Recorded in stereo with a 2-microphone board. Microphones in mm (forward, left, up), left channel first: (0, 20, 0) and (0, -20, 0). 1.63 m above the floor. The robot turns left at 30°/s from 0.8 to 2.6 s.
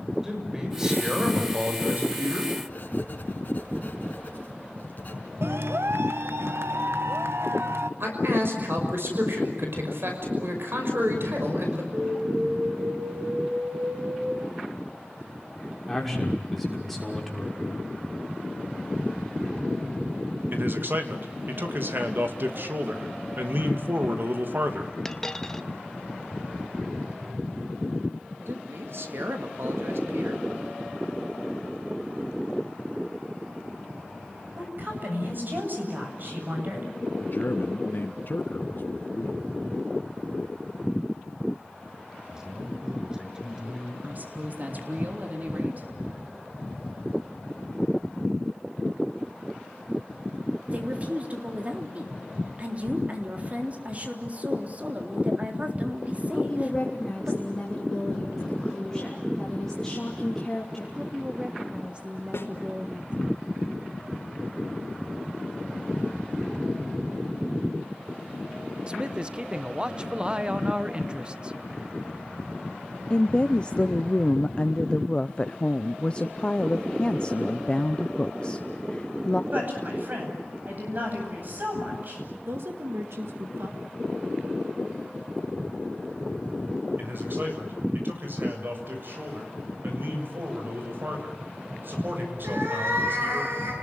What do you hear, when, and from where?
0.2 s a man speaking: 15° right, 8 m; by 2.5 s 65° right, 8 m
2.7 s writing: 45° left (ahead or behind), 5.5 m
5.4 s a clap: 80° right, 1.2 m
8.0 s a man speaking: 70° right (ahead or behind), 5.5 m
11.9 s an alarm: 80° right, 5.5 m
15.9 s a man speaking: 5° left (ahead or behind), 6 m
20.5 s a man speaking: 60° right (ahead or behind), 2.5 m
25.1 s a dropped coin: 10° left (ahead or behind), 1.0 m
28.4 s a man speaking: 75° right (ahead or behind), 2.5 m
34.6 s a woman speaking: 50° right (ahead or behind), 8 m
37.2 s a man speaking: 55° left (ahead or behind), 0.9 m
42.3 s a man speaking: 20° right (ahead or behind), 7 m
44.0 s a woman speaking: 45° right (ahead or behind), 3 m
50.7 s a woman speaking: 35° right (ahead or behind), 3.5 m
56.3 s a woman speaking: 10° left (ahead or behind), 3.5 m
60.9 s a woman speaking: 25° right (ahead or behind), 0.8 m
62.3 s a snare drum: 75° left (ahead or behind), 3.5 m
68.9 s a man speaking: 25° right (ahead or behind), 1.0 m
73.1 s a woman speaking: 25° left (ahead or behind), 0.6 m
79.5 s a woman speaking: 50° right (ahead or behind), 9.5 m
82.5 s a woman speaking: 75° right (ahead or behind), 2.0 m
87.0 s a man speaking: 60° right (ahead or behind), 7 m
92.4 s a cat meowing: 70° right (ahead or behind), 7.5 m